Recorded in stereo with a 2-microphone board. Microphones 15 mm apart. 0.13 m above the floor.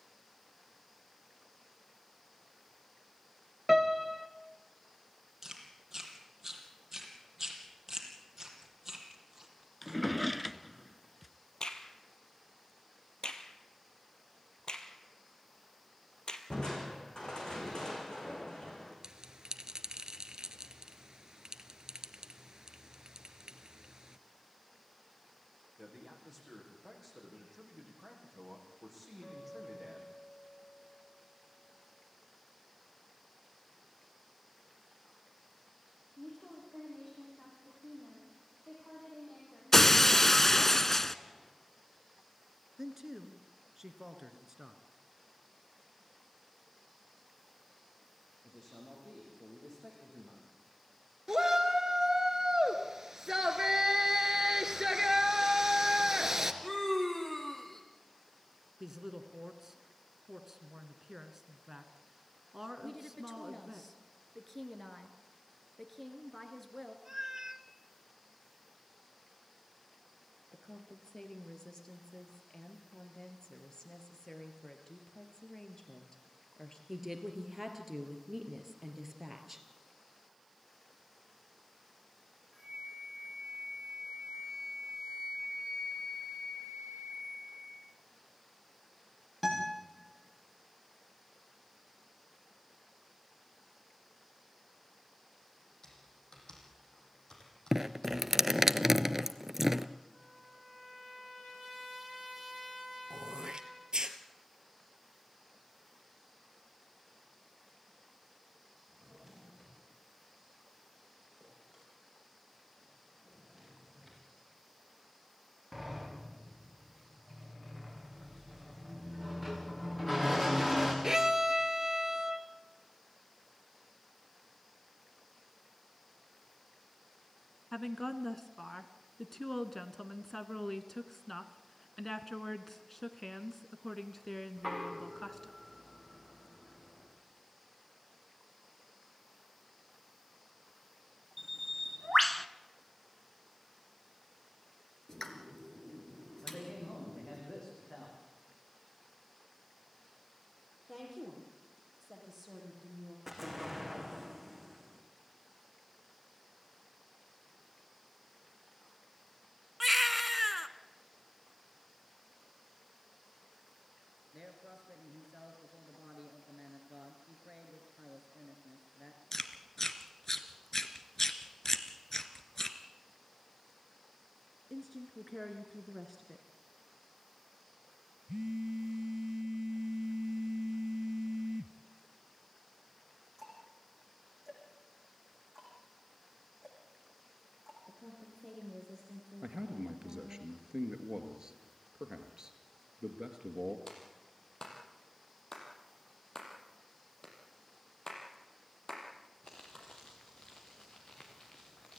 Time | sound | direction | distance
3.7 | a piano | 15° right (ahead or behind) | 1.1 m
5.4 | chewing | 25° right (ahead or behind) | 3 m
9.8 | a drawer | 5° left (ahead or behind) | 0.6 m
11.6 | a crack | 70° left (ahead or behind) | 1.6 m
16.5 | crushing | 75° left (ahead or behind) | 4 m
19.0 | a bell | 55° right (ahead or behind) | 0.9 m
25.8 | a man speaking | 10° left (ahead or behind) | 5.5 m
29.2 | a guitar | 50° left (ahead or behind) | 5.5 m
36.2 | a woman speaking | 35° left (ahead or behind) | 6 m
39.7 | breaking glass | 30° left (ahead or behind) | 0.6 m
42.8 | a man speaking | 25° right (ahead or behind) | 1.9 m
48.4 | a man speaking | 15° left (ahead or behind) | 6 m
51.3 | a shout | 30° right (ahead or behind) | 2 m
56.6 | a scream | 30° left (ahead or behind) | 4 m
58.8 | a man speaking | 25° right (ahead or behind) | 1.9 m
62.8 | a woman speaking | 20° left (ahead or behind) | 2 m
67.0 | a cat meowing | 30° right (ahead or behind) | 0.8 m
70.5 | a woman speaking | 50° left (ahead or behind) | 3 m
76.9 | a woman speaking | 15° right (ahead or behind) | 3 m
82.5 | a flute | 20° right (ahead or behind) | 5 m
89.4 | a guitar | 15° left (ahead or behind) | 7 m
95.8 | typing on a keyboard | 55° left (ahead or behind) | 4.5 m
97.7 | dripping | 30° right (ahead or behind) | 0.6 m
100.1 | a trumpet | 15° left (ahead or behind) | 4.5 m
103.1 | throat clearing | 60° right (ahead or behind) | 1.4 m
108.8 | a drawer | centre (ahead or behind) | 10 m
115.7 | a sliding door | 15° left (ahead or behind) | 5.5 m
121.0 | a violin | 35° right (ahead or behind) | 1.0 m
127.7 | a woman speaking | 25° left (ahead or behind) | 1.1 m
134.6 | knocking | 30° left (ahead or behind) | 8 m
141.4 | a bird | 10° left (ahead or behind) | 0.6 m
145.1 | a pop | 40° left (ahead or behind) | 2.5 m
146.4 | a man speaking | 55° left (ahead or behind) | 9 m
150.9 | a woman speaking | centre (ahead or behind) | 5.5 m
153.3 | an explosion | 10° right (ahead or behind) | 4.5 m
159.8 | a baby crying | centre (ahead or behind) | 0.8 m
164.3 | a man speaking | 25° right (ahead or behind) | 2 m
169.3 | chewing | 30° left (ahead or behind) | 1.3 m
174.7 | a woman speaking | 5° left (ahead or behind) | 1.5 m
178.3 | a phone buzzing | 45° right (ahead or behind) | 0.5 m
183.4 | ticking | 10° left (ahead or behind) | 8.5 m
187.9 | a woman speaking | 20° left (ahead or behind) | 4 m
189.4 | a man speaking | 40° right (ahead or behind) | 2 m
193.9 | a clap | 50° left (ahead or behind) | 4.5 m
199.4 | crumpling | 75° left (ahead or behind) | 4 m